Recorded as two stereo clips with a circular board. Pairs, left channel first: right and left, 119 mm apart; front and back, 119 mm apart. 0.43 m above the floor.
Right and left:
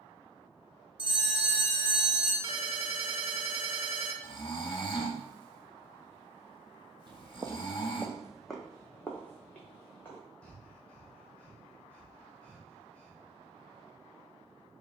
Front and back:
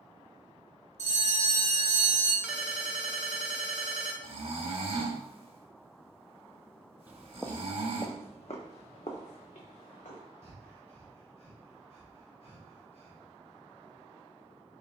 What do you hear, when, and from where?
1.0 s a bell: 15° left, 1.6 m
2.4 s a ringtone: 100° left, 0.6 m
4.2 s snoring: 140° right, 0.5 m
7.1 s footsteps: 110° left, 0.6 m; by 10.2 s 15° right, 1.8 m
10.4 s breathing: 15° right, 1.0 m